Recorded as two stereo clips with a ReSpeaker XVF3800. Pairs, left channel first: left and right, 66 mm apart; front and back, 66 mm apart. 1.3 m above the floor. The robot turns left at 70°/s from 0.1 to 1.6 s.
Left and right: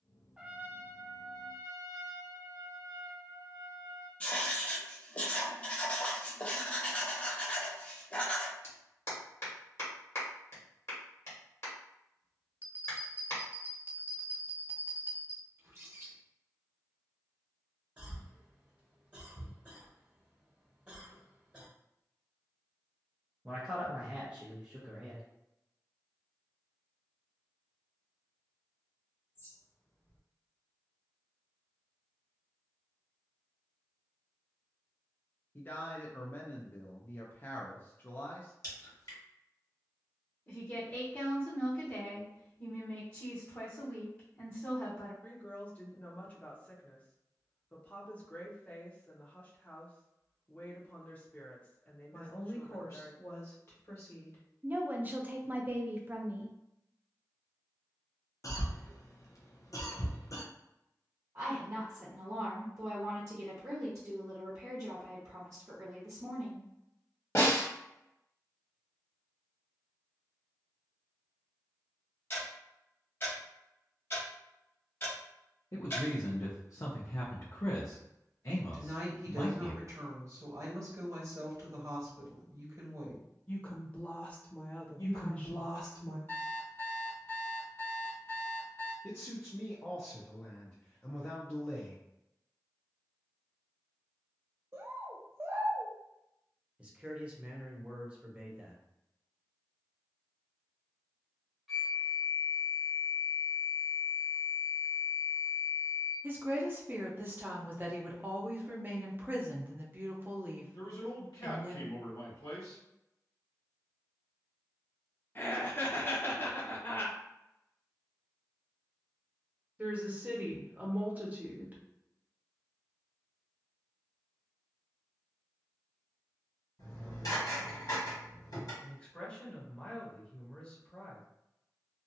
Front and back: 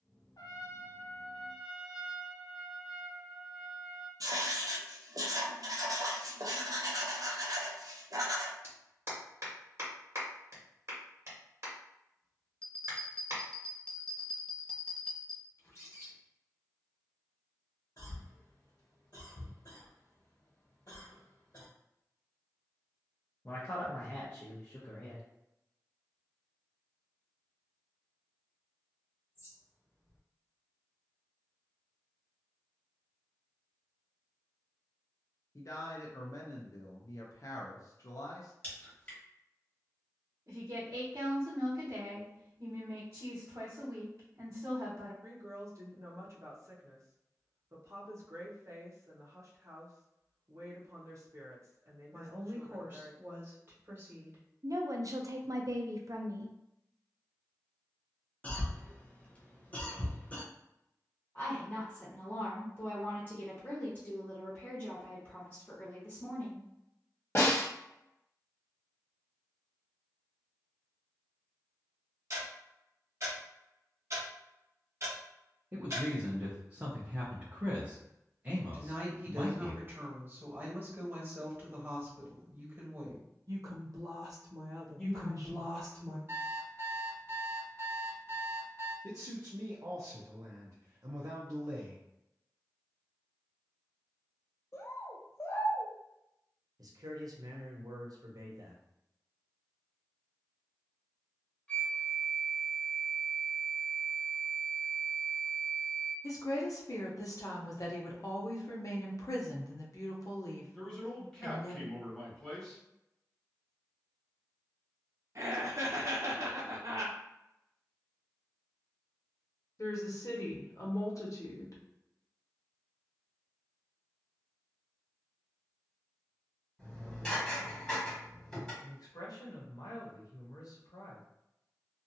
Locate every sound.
0.4 s a trumpet: 10° right, 0.5 m; by 4.1 s 95° right, 0.5 m
4.2 s writing: 160° left, 0.5 m
8.6 s a clap: 135° left, 1.3 m
12.6 s a bell: 60° right, 0.5 m
15.6 s a bird: 40° right, 0.9 m
18.0 s a cough: 25° right, 1.2 m
23.4 s a man speaking: 30° right, 0.6 m
29.4 s a bird: 130° left, 1.6 m
35.5 s a man speaking: 30° left, 0.5 m
38.6 s a crack: 60° left, 1.7 m
40.5 s a woman speaking: 140° left, 1.1 m
45.2 s a woman speaking: 150° left, 0.9 m
52.1 s a woman speaking: 130° left, 1.3 m
54.6 s a woman speaking: 150° right, 0.5 m
58.4 s a cough: 60° left, 0.7 m
61.4 s a woman speaking: 55° right, 0.8 m
67.3 s a snare drum: 45° left, 1.1 m
72.3 s ticking: 140° left, 0.9 m
75.7 s a man speaking: 125° left, 0.6 m
78.7 s a woman speaking: 125° right, 1.1 m
83.5 s a woman speaking: 160° left, 0.9 m
85.0 s a woman speaking: 75° left, 1.3 m
86.3 s an alarm clock: 135° left, 1.7 m
89.0 s a man speaking: 150° left, 0.6 m
94.7 s a bird: 40° right, 0.6 m
96.8 s a man speaking: 160° right, 0.8 m
101.7 s a flute: 15° right, 1.0 m
106.2 s a woman speaking: 30° right, 0.8 m
110.8 s a man speaking: 80° left, 1.4 m
115.3 s laughter: 145° left, 0.8 m
119.8 s a woman speaking: 25° right, 1.0 m
126.8 s dishes clattering: 75° left, 1.5 m
128.8 s a man speaking: 15° left, 0.9 m